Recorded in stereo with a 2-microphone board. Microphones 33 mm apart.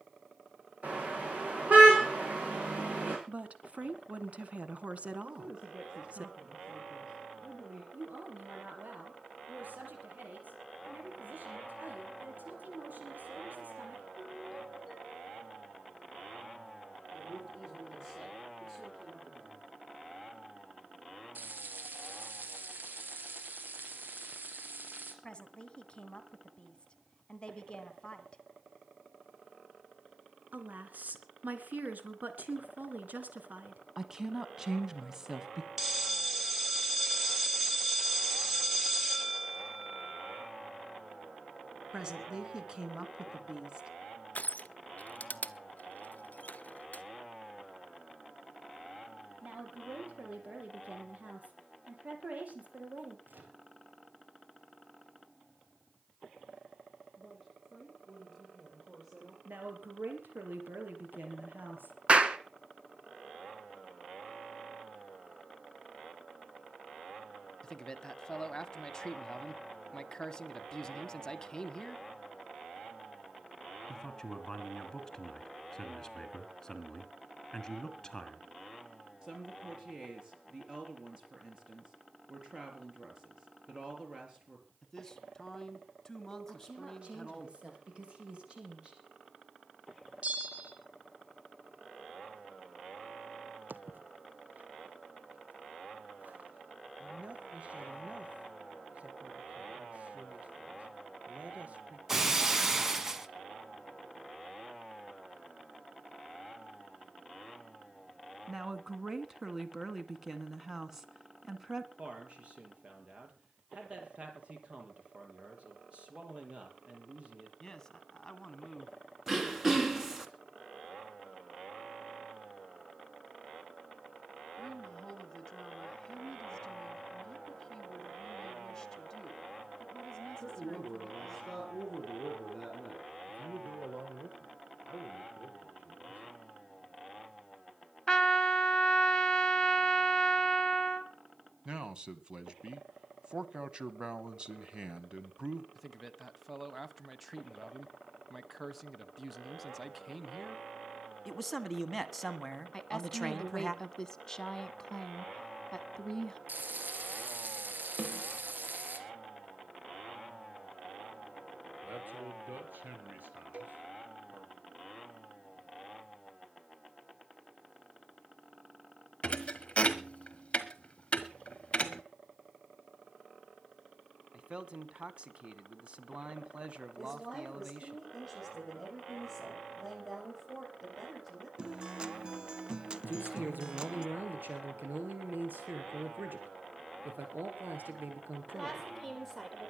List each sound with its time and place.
0.8 s a car horn: 45° right (ahead or behind), 7.5 m
3.3 s a woman speaking: 40° right (ahead or behind), 1.8 m
5.2 s a woman speaking: 25° right (ahead or behind), 4 m
7.9 s a woman speaking: 60° right (ahead or behind), 5.5 m
14.2 s a doorbell: 20° right (ahead or behind), 8 m
17.1 s a man speaking: 20° right (ahead or behind), 7 m
21.4 s frying: 70° right (ahead or behind), 3 m
25.2 s a woman speaking: 30° left (ahead or behind), 1.4 m
30.5 s a woman speaking: 60° right (ahead or behind), 3 m
34.0 s a woman speaking: 15° right (ahead or behind), 1.3 m
35.8 s a bell: 10° right (ahead or behind), 3 m
41.9 s a woman speaking: 25° right (ahead or behind), 2.5 m
44.4 s crushing: 55° left (ahead or behind), 0.7 m
49.4 s a woman speaking: 45° right (ahead or behind), 6 m
53.3 s a microwave: 75° right (ahead or behind), 3.5 m
57.2 s a woman speaking: 5° right (ahead or behind), 6 m
59.5 s a woman speaking: 75° right (ahead or behind), 5.5 m
62.1 s a clap: 35° right (ahead or behind), 1.6 m
67.6 s a man speaking: 25° left (ahead or behind), 1.1 m
73.9 s a man speaking: 15° left (ahead or behind), 2.5 m
79.2 s a woman speaking: 20° right (ahead or behind), 4 m
84.8 s a man speaking: 15° left (ahead or behind), 2.5 m
86.5 s a woman speaking: 35° right (ahead or behind), 8 m
90.2 s a bell: 40° right (ahead or behind), 6 m
93.7 s footsteps: 75° right (ahead or behind), 0.6 m; by 98.0 s 50° right (ahead or behind), 6.5 m
97.0 s a woman speaking: 40° right (ahead or behind), 2.5 m
102.1 s breaking glass: 10° right (ahead or behind), 1.2 m
108.5 s a woman speaking: 10° right (ahead or behind), 2 m
112.0 s a man speaking: 40° right (ahead or behind), 5 m
117.6 s a man speaking: 20° left (ahead or behind), 2.5 m
119.3 s throat clearing: 10° right (ahead or behind), 2 m
124.6 s a woman speaking: 15° left (ahead or behind), 2.5 m
130.4 s a man speaking: 5° left (ahead or behind), 6 m
133.3 s a man speaking: 50° right (ahead or behind), 5 m
138.1 s a trumpet: 20° left (ahead or behind), 2 m
141.7 s a man speaking: 30° right (ahead or behind), 1.3 m
145.8 s a man speaking: centre (ahead or behind), 1.0 m
151.2 s a man speaking: 5° left (ahead or behind), 1.4 m
152.7 s a woman speaking: 20° left (ahead or behind), 1.2 m
156.5 s frying: 70° right (ahead or behind), 2.5 m
158.0 s a snare drum: 55° right (ahead or behind), 4 m
161.8 s a man speaking: 65° right (ahead or behind), 4 m
163.5 s a cowbell: 45° right (ahead or behind), 1.7 m
169.2 s a thud: 35° left (ahead or behind), 1.5 m
174.3 s a man speaking: 35° right (ahead or behind), 1.3 m
177.0 s a woman speaking: 10° right (ahead or behind), 9 m
181.6 s a guitar: 25° right (ahead or behind), 0.6 m
183.1 s a man speaking: 70° right (ahead or behind), 3.5 m
188.5 s a woman speaking: 10° right (ahead or behind), 7.5 m